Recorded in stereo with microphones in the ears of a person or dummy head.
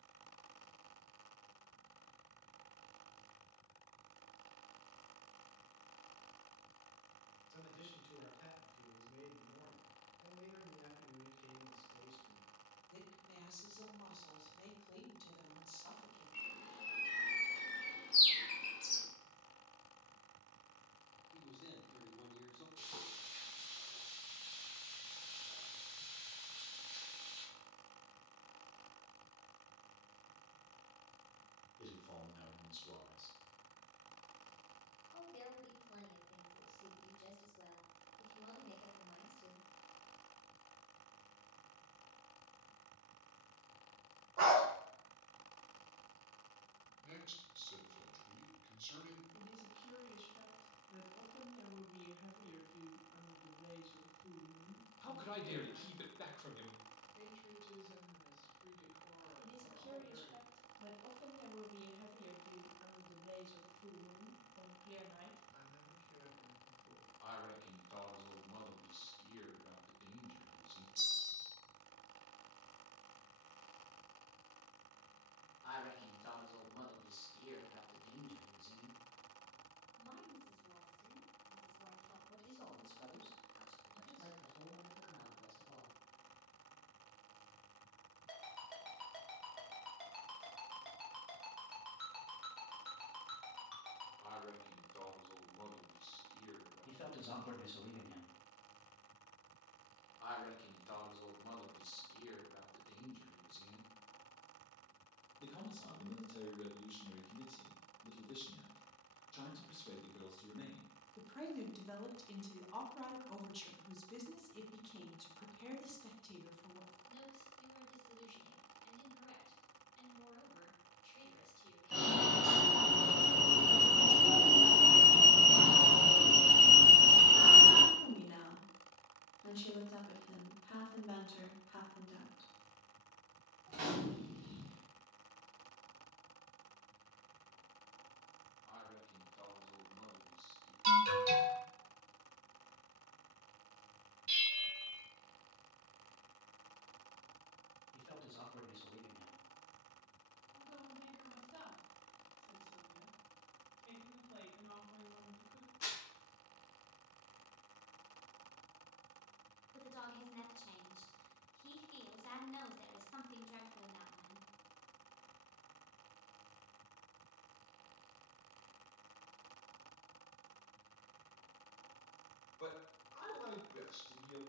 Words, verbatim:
Some addition to our atmosphere was made in the morning, and later in the afternoon came the space dream. Thick masses of muscles may cling to them and suffocate them. He was then thirty-one years old. It had fallen out in this wise. Oh, there will be plenty of things that will suit you just as well, if you only make up your minds to. Next, said Judge Weed, concerning It is a curious fact that often there will be a heavier dew under the blaze of a full moon How than could I dare to keep it back from him? Patriotism and esprit de corps It is a are all curious very fact that often there will be a heavier dew under the blaze of a full moon on a clear night. I never cared for him before. I reckon he thought his old mother was scared about the danger he was in. I reckon he thought his old mother was scared about the danger he was in. My Missus Ralston, Missus Ralston. What is all this, brothers? House protects like the whole wonderful ground west of all. I reckon he thought his old mother was scared about He felt his awkwardness leaving him. I reckon he thought his old mother was scared about the danger he was in. The Commissar of the Military Revolutionary Committee, Little Vishniak, trying to persuade the girls to remain. The prelude developed into the operatic overture whose business it became to prepare the spectator for what... Note, you are disillusioning and incorrect, and moreover, traitorous to your... Where are we now? And she looked up at him, half in banter, half in doubt. I reckon he thought his old mother was scared. He felt his awkwardness leaving him. I'll go and thank her myself, said Sylvia, taking the plate and offering one of the cookies. But the dog has never changed. He feels and knows there is something dreadful in that man. But I like best to be a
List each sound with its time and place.
7.5 s a man speaking: 55° left (ahead or behind), 1.1 m
12.9 s a woman speaking: 50° left (ahead or behind), 1.2 m
16.3 s a bird: 40° left (ahead or behind), 1.1 m
21.3 s a man speaking: 35° left (ahead or behind), 0.7 m
22.8 s frying: 15° right (ahead or behind), 0.9 m
31.8 s a man speaking: 40° left (ahead or behind), 1.4 m
35.1 s a woman speaking: 80° left, 1.2 m
44.4 s a dog barking: 40° right (ahead or behind), 0.6 m
47.0 s a man speaking: 50° right (ahead or behind), 0.9 m
49.3 s a woman speaking: 35° left (ahead or behind), 1.6 m
55.0 s a man speaking: 20° left (ahead or behind), 0.6 m
57.1 s a woman speaking: 45° left (ahead or behind), 1.4 m
59.4 s a woman speaking: 75° right (ahead or behind), 0.6 m
65.5 s a man speaking: 45° right (ahead or behind), 0.7 m
67.2 s a man speaking: 35° left (ahead or behind), 1.4 m
71.0 s a bell: 15° right (ahead or behind), 1.2 m
75.6 s a man speaking: 65° left (ahead or behind), 1.0 m
80.0 s a woman speaking: 35° right (ahead or behind), 1.1 m
82.3 s a man speaking: 65° left (ahead or behind), 0.8 m
84.0 s a man speaking: 35° left (ahead or behind), 1.5 m
88.3 s a ringtone: 5° right (ahead or behind), 0.8 m
94.2 s a man speaking: 10° left (ahead or behind), 0.7 m
96.8 s a man speaking: 45° left (ahead or behind), 0.9 m
100.2 s a man speaking: 85° left, 1.0 m
105.4 s a man speaking: 25° left (ahead or behind), 0.8 m
111.2 s a woman speaking: centre (ahead or behind), 0.5 m
117.1 s a woman speaking: 40° left (ahead or behind), 1.5 m
121.9 s a fire alarm: centre (ahead or behind), 1.1 m
127.9 s a woman speaking: 80° left, 0.9 m
133.7 s a gunshot: 40° right (ahead or behind), 0.5 m
138.7 s a man speaking: 20° left (ahead or behind), 1.2 m
140.8 s an alarm: 55° right (ahead or behind), 0.9 m
144.3 s a bell: 55° right (ahead or behind), 0.8 m
147.9 s a man speaking: 60° left (ahead or behind), 1.1 m
150.6 s a woman speaking: 45° right (ahead or behind), 0.6 m
155.8 s crumpling: 55° left (ahead or behind), 0.7 m
159.7 s a woman speaking: 15° left (ahead or behind), 0.5 m
172.6 s a man speaking: 65° left (ahead or behind), 1.1 m